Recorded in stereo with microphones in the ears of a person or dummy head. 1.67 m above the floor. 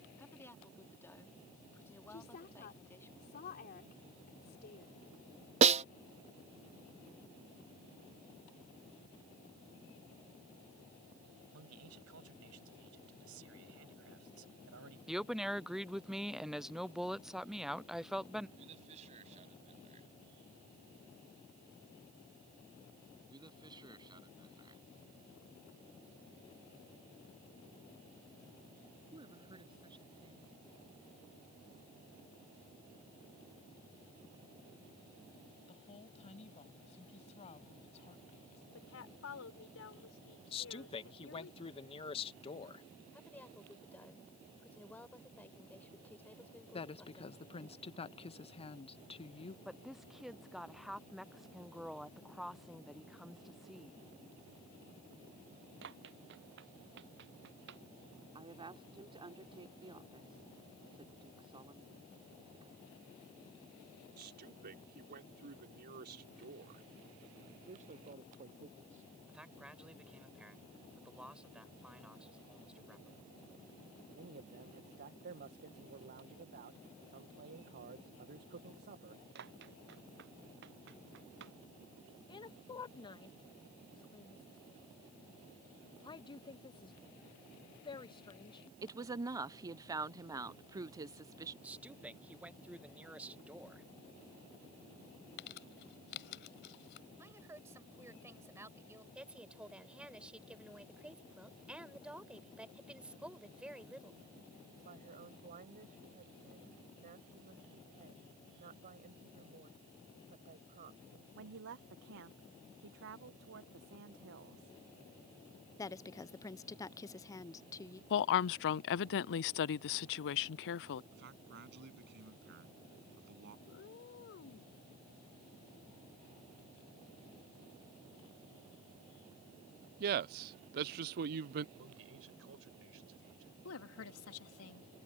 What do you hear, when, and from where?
0.2 s a woman speaking: 15° left (ahead or behind)
2.1 s a woman speaking: 55° left (ahead or behind)
5.6 s a snare drum: 35° right (ahead or behind)
11.5 s a man speaking: 75° right (ahead or behind)
15.1 s a woman speaking: centre (ahead or behind)
18.6 s a man speaking: 35° right (ahead or behind)
23.3 s a man speaking: 20° right (ahead or behind)
29.1 s a woman speaking: 25° right (ahead or behind)
35.7 s a woman speaking: 35° left (ahead or behind)
38.7 s a woman speaking: 85° left
40.5 s a man speaking: 30° left (ahead or behind)
43.1 s a woman speaking: 10° left (ahead or behind)
46.7 s a woman speaking: 30° left (ahead or behind)
49.6 s a woman speaking: centre (ahead or behind)
55.8 s running footsteps: 65° right (ahead or behind)
58.4 s a woman speaking: 25° right (ahead or behind)
64.2 s a man speaking: 50° right (ahead or behind)
67.5 s a man speaking: 40° right (ahead or behind)
69.3 s a man speaking: centre (ahead or behind)
74.1 s a man speaking: 50° right (ahead or behind)
79.3 s running footsteps: 60° right (ahead or behind); by 81.6 s 65° right (ahead or behind)
82.3 s a woman speaking: 25° left (ahead or behind)
88.8 s a woman speaking: 15° right (ahead or behind)
91.6 s a man speaking: 10° right (ahead or behind)
95.4 s crumpling: 65° left (ahead or behind)
97.2 s a woman speaking: 15° right (ahead or behind)
99.2 s a woman speaking: 5° right (ahead or behind)
104.8 s a woman speaking: 45° right (ahead or behind)
111.3 s a woman speaking: 65° right (ahead or behind)
115.8 s a woman speaking: 20° left (ahead or behind)
118.1 s a woman speaking: 60° left (ahead or behind)
121.1 s a man speaking: 60° right (ahead or behind)
123.7 s a cat meowing: 45° left (ahead or behind)
130.0 s a man speaking: 55° right (ahead or behind)
131.8 s a man speaking: 75° right (ahead or behind)
133.7 s a woman speaking: 85° left